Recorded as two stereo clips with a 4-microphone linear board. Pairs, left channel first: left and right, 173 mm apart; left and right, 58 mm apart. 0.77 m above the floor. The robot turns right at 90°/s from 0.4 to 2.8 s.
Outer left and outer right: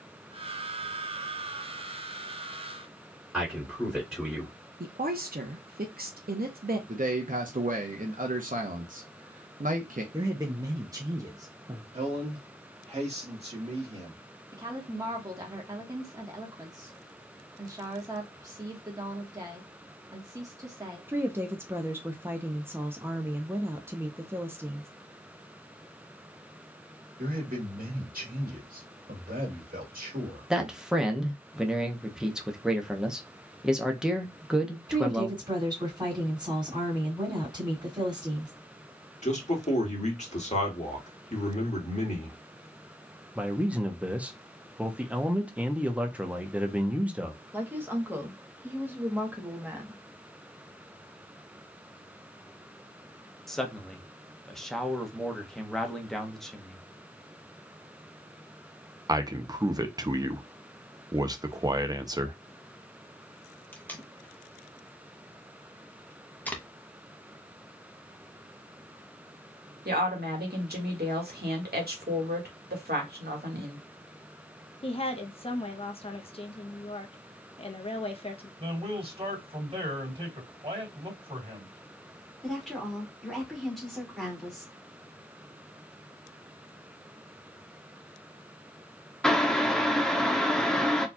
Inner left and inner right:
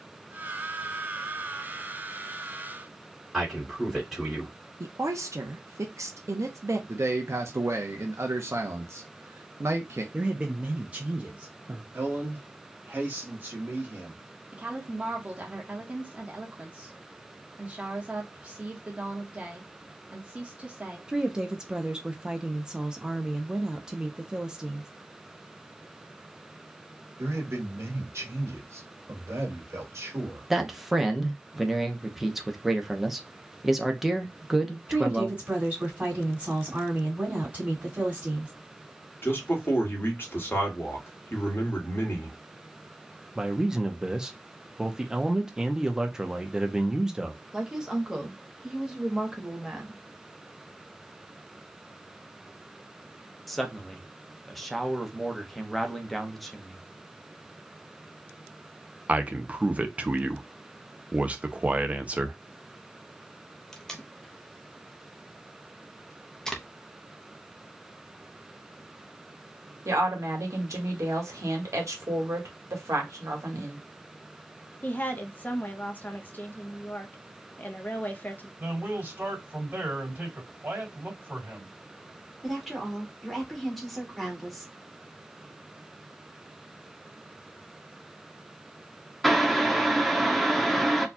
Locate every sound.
3.3 s a man speaking: centre (ahead or behind), 2.5 m
4.8 s a woman speaking: 60° right (ahead or behind), 0.7 m
6.9 s a man speaking: 50° right (ahead or behind), 0.7 m
10.1 s a man speaking: 20° right (ahead or behind), 0.6 m
11.9 s a man speaking: 35° right (ahead or behind), 1.7 m
14.5 s a woman speaking: 20° right (ahead or behind), 1.0 m
21.1 s a woman speaking: 15° right (ahead or behind), 0.6 m
27.2 s a man speaking: 55° right (ahead or behind), 2.0 m
30.5 s a man speaking: 5° right (ahead or behind), 0.7 m
34.9 s a woman speaking: 25° right (ahead or behind), 2.5 m
39.2 s a man speaking: 40° left (ahead or behind), 1.6 m
43.4 s a man speaking: 10° right (ahead or behind), 0.7 m
47.5 s a woman speaking: 10° right (ahead or behind), 1.0 m
53.5 s a man speaking: centre (ahead or behind), 0.8 m
59.1 s a man speaking: 20° right (ahead or behind), 0.6 m
63.7 s tape being pulled: 10° left (ahead or behind), 0.9 m
69.8 s a woman speaking: 65° right (ahead or behind), 1.6 m
74.8 s a woman speaking: 35° left (ahead or behind), 0.8 m
78.6 s a man speaking: 35° right (ahead or behind), 2.5 m
82.4 s a woman speaking: centre (ahead or behind), 2 m
89.2 s boiling: 5° left (ahead or behind), 0.6 m